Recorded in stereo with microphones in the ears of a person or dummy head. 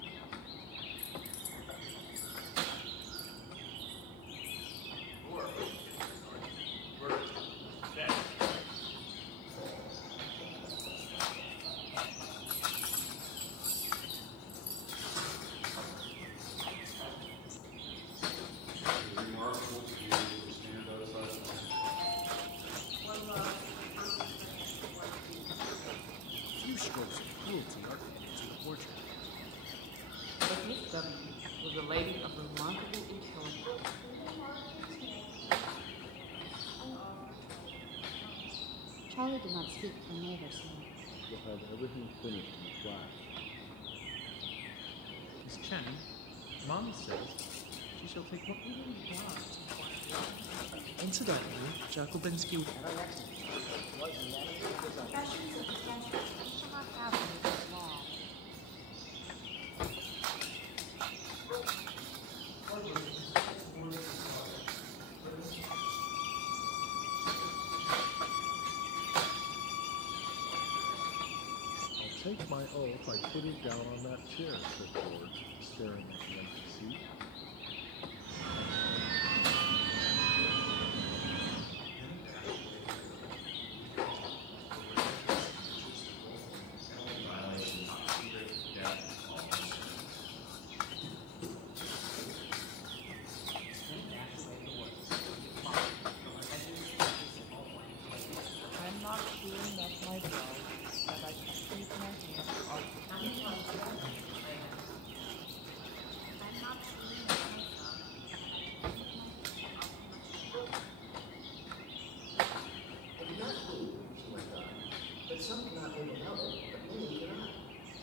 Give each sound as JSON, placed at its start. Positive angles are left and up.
{"t": 1.0, "sound": "keys jangling", "side_deg": 25, "distance_m": 2.0}
{"t": 5.2, "sound": "a man speaking", "side_deg": 45, "distance_m": 5.5}
{"t": 9.5, "sound": "laughter", "side_deg": 25, "distance_m": 4.5}
{"t": 12.5, "sound": "keys jangling", "side_deg": 25, "distance_m": 6.5}
{"t": 15.1, "sound": "a cupboard door", "side_deg": -20, "distance_m": 4.0}
{"t": 19.0, "sound": "a man speaking", "side_deg": -15, "distance_m": 5.0}
{"t": 21.7, "sound": "a doorbell", "side_deg": 80, "distance_m": 9.5}
{"t": 23.0, "sound": "a woman speaking", "side_deg": 75, "distance_m": 6.5}
{"t": 26.5, "sound": "a man speaking", "side_deg": 75, "distance_m": 0.5}
{"t": 30.5, "sound": "a woman speaking", "side_deg": -30, "distance_m": 1.7}
{"t": 34.0, "sound": "a woman speaking", "side_deg": 25, "distance_m": 6.0}
{"t": 39.1, "sound": "a woman speaking", "side_deg": -20, "distance_m": 0.8}
{"t": 41.1, "sound": "a man speaking", "side_deg": 30, "distance_m": 0.7}
{"t": 45.4, "sound": "a man speaking", "side_deg": 65, "distance_m": 0.8}
{"t": 48.6, "sound": "a woman speaking", "side_deg": 50, "distance_m": 1.7}
{"t": 51.0, "sound": "a woman speaking", "side_deg": -65, "distance_m": 0.6}
{"t": 52.8, "sound": "a man speaking", "side_deg": 20, "distance_m": 2.0}
{"t": 54.8, "sound": "a woman speaking", "side_deg": 60, "distance_m": 4.5}
{"t": 56.4, "sound": "a woman speaking", "side_deg": -20, "distance_m": 1.2}
{"t": 62.7, "sound": "a man speaking", "side_deg": 75, "distance_m": 9.0}
{"t": 65.7, "sound": "a violin", "side_deg": 65, "distance_m": 0.6}
{"t": 72.0, "sound": "a man speaking", "side_deg": 65, "distance_m": 0.6}
{"t": 78.2, "sound": "a phone ringing", "side_deg": -70, "distance_m": 1.1}
{"t": 82.0, "sound": "a man speaking", "side_deg": 80, "distance_m": 6.5}
{"t": 86.9, "sound": "a man speaking", "side_deg": 70, "distance_m": 6.0}
{"t": 91.0, "sound": "footsteps", "side_deg": 30, "distance_m": 8.5}
{"t": 93.9, "sound": "a man speaking", "side_deg": 35, "distance_m": 4.0}
{"t": 98.8, "sound": "a woman speaking", "side_deg": 5, "distance_m": 1.0}
{"t": 103.1, "sound": "a woman speaking", "side_deg": 35, "distance_m": 6.5}
{"t": 106.4, "sound": "a woman speaking", "side_deg": -70, "distance_m": 1.4}
{"t": 113.2, "sound": "a man speaking", "side_deg": -20, "distance_m": 6.5}